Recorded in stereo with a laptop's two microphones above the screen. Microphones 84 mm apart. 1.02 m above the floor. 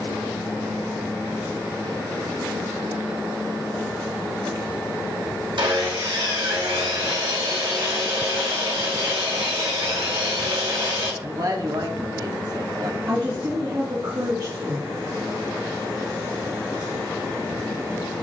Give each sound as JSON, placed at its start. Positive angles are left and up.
{"t": 5.6, "sound": "sawing", "side_deg": -65, "distance_m": 1.1}
{"t": 11.2, "sound": "a man speaking", "side_deg": -45, "distance_m": 0.9}
{"t": 13.1, "sound": "a woman speaking", "side_deg": -55, "distance_m": 1.7}